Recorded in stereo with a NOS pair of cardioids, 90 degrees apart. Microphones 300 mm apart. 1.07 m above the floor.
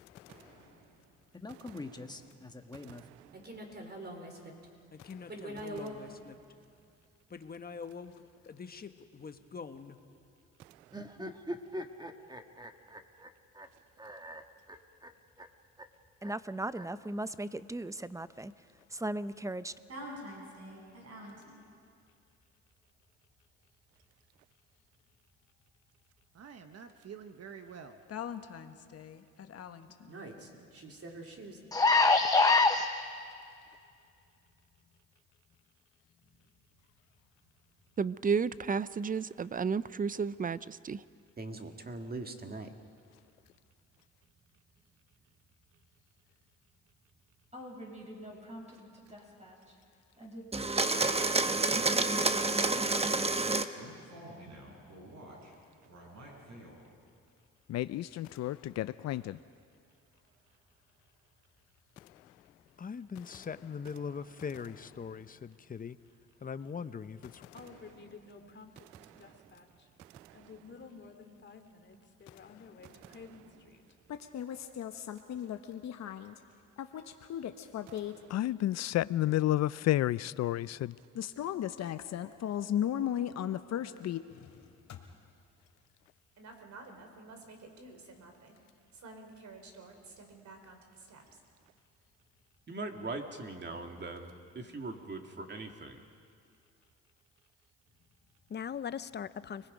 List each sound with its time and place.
1.3 s a man speaking: 15° left, 1.5 m
3.3 s a woman speaking: 35° right, 4.5 m
4.9 s a woman speaking: 30° left, 1.4 m
10.9 s laughter: 15° right, 1.7 m
16.2 s a woman speaking: 10° right, 0.6 m
19.9 s a woman speaking: 55° right, 8.5 m
26.4 s a man speaking: 60° right, 1.2 m
28.1 s a woman speaking: 55° left, 1.5 m
30.1 s a woman speaking: 50° right, 3.5 m
31.7 s a scream: 10° left, 0.8 m
38.0 s a woman speaking: 30° right, 0.5 m
41.4 s a man speaking: 30° right, 1.8 m
47.5 s a woman speaking: 20° right, 7.5 m
50.5 s a blender: 20° right, 1.0 m
53.8 s a man speaking: 60° right, 9.5 m
57.7 s a man speaking: 65° left, 0.5 m
62.8 s a man speaking: 30° left, 0.8 m
67.5 s a woman speaking: 35° left, 2.5 m
74.1 s a woman speaking: 65° left, 1.1 m
78.3 s a man speaking: 60° left, 0.5 m
81.2 s a woman speaking: 60° left, 0.8 m
84.3 s a drawer: 70° left, 2.5 m
86.4 s a woman speaking: 65° right, 4 m
92.7 s a man speaking: 35° right, 2.5 m
98.5 s a woman speaking: 35° left, 0.7 m